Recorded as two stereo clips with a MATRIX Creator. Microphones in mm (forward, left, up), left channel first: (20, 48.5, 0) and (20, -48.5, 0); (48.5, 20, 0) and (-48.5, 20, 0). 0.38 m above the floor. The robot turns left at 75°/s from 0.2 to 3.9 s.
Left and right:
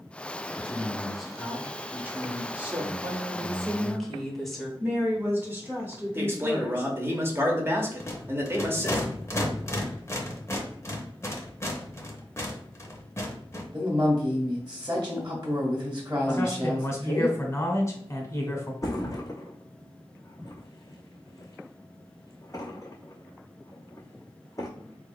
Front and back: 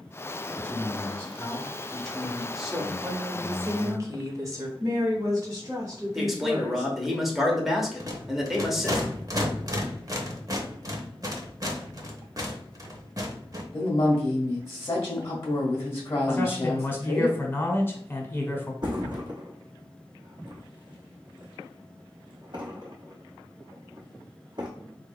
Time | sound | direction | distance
0.6 | a man speaking | 40° left | 0.8 m
3.0 | a woman speaking | 120° right | 1.0 m
4.8 | a woman speaking | 150° right | 1.2 m
6.2 | a man speaking | 95° right | 0.8 m
8.0 | a rattle | 140° left | 0.8 m
13.7 | a woman speaking | 55° right | 1.5 m
16.3 | a man speaking | 50° left | 1.0 m
18.8 | a thud | 145° left | 1.4 m